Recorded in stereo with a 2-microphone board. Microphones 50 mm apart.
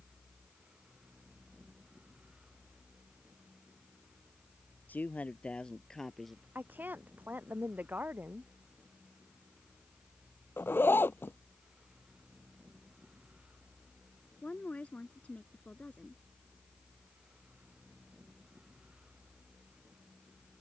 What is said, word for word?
Two hundred thousand copies of... I can't plant them in the garden. One Moores wanted to make the full dozen.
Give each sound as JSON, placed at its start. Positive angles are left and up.
{"t": 4.9, "sound": "a man speaking", "side_deg": 35}
{"t": 6.5, "sound": "a woman speaking", "side_deg": -40}
{"t": 10.6, "sound": "a zipper", "side_deg": 45}
{"t": 14.4, "sound": "a woman speaking", "side_deg": 30}